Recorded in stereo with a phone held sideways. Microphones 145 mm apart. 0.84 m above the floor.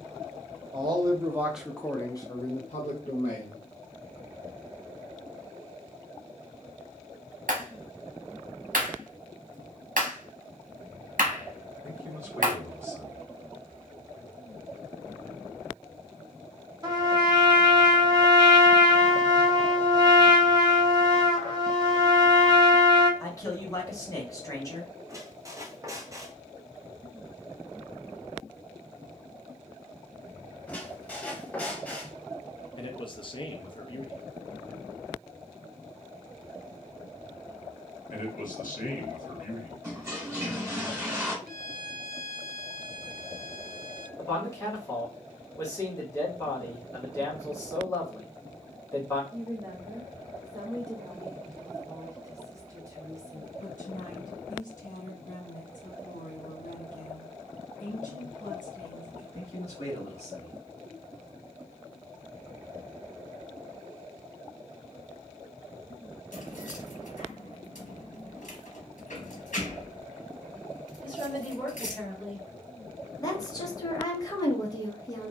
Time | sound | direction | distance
0.7 | a man speaking | 35° right (ahead or behind) | 0.8 m
7.5 | a clap | 85° right | 0.9 m
11.8 | a man speaking | 20° right (ahead or behind) | 1.3 m
16.8 | a trumpet | 30° right (ahead or behind) | 0.8 m
23.2 | a man speaking | 25° left (ahead or behind) | 1.0 m
25.1 | a squeak | 25° right (ahead or behind) | 0.5 m
30.7 | a squeak | 10° left (ahead or behind) | 0.7 m
32.8 | a man speaking | 35° left (ahead or behind) | 0.6 m
38.1 | a man speaking | 75° left (ahead or behind) | 1.2 m
39.8 | a toilet flushing | 15° right (ahead or behind) | 0.9 m
41.5 | a violin | 25° right (ahead or behind) | 0.8 m
44.2 | a man speaking | 20° left (ahead or behind) | 1.2 m
49.3 | a woman speaking | 25° right (ahead or behind) | 0.9 m
53.6 | a woman speaking | 65° left (ahead or behind) | 1.5 m
59.4 | a man speaking | 45° left (ahead or behind) | 1.3 m
66.3 | keys jangling | 65° left (ahead or behind) | 0.9 m
71.0 | a woman speaking | 10° left (ahead or behind) | 1.6 m
73.2 | a woman speaking | 25° left (ahead or behind) | 0.9 m